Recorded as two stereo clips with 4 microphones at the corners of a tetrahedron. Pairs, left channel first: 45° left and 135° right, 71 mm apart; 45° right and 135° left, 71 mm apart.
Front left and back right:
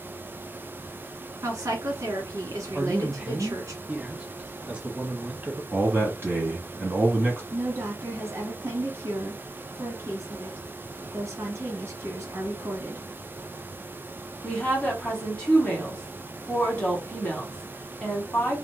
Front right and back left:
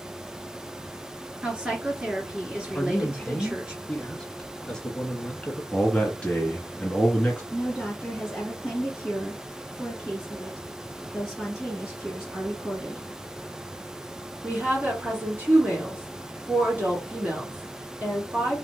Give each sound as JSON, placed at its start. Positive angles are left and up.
{"t": 1.4, "sound": "a woman speaking", "azimuth_deg": -155, "distance_m": 1.5}
{"t": 2.7, "sound": "a man speaking", "azimuth_deg": -105, "distance_m": 1.1}
{"t": 5.7, "sound": "a man speaking", "azimuth_deg": -110, "distance_m": 1.9}
{"t": 7.5, "sound": "a woman speaking", "azimuth_deg": -145, "distance_m": 1.3}
{"t": 14.4, "sound": "a woman speaking", "azimuth_deg": 105, "distance_m": 1.9}